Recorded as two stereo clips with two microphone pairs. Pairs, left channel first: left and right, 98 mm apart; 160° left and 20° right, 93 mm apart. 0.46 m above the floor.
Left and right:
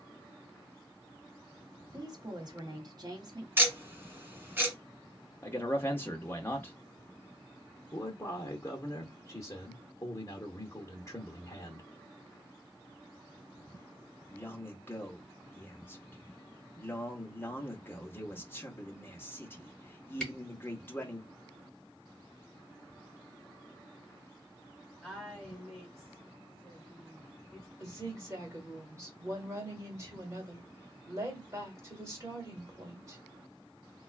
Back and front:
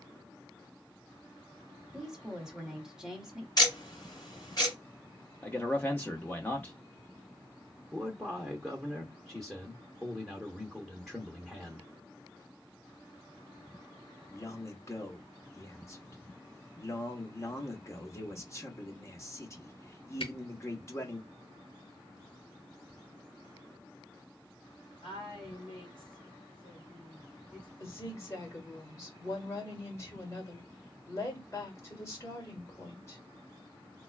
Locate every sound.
1.9 s a woman speaking: 100° right, 1.5 m
3.6 s ticking: 155° right, 1.5 m
5.4 s a man speaking: 115° left, 0.8 m
7.9 s a man speaking: 75° left, 0.9 m
14.3 s a man speaking: 140° left, 0.9 m
20.2 s a camera shutter: 175° left, 2 m
25.0 s a woman speaking: straight behind, 2 m
27.8 s a woman speaking: 145° right, 2 m